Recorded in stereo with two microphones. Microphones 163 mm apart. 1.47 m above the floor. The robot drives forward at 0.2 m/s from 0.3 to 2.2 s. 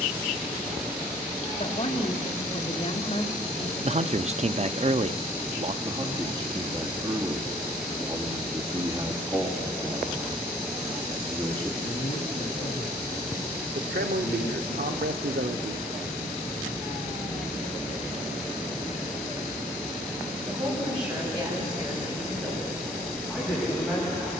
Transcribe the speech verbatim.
But one evening, when the young hunt the hunters came back early, Lots of hunters came back early, wanting the treehouse hall back. You know what this means? The trembling fingers. Tom rests his own hand. The whole pressure of the atmosphere is beginning to build. I think it's a nightmare.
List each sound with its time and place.
1.6 s a woman speaking: 40° left (ahead or behind), 1.9 m
3.8 s a man speaking: 45° right (ahead or behind), 0.5 m
5.8 s a man speaking: 30° right (ahead or behind), 2 m
11.8 s a man speaking: 70° left (ahead or behind), 3 m
13.8 s a man speaking: 75° right (ahead or behind), 0.8 m
20.5 s a woman speaking: 30° right (ahead or behind), 9.5 m
23.3 s a man speaking: 5° right (ahead or behind), 7.5 m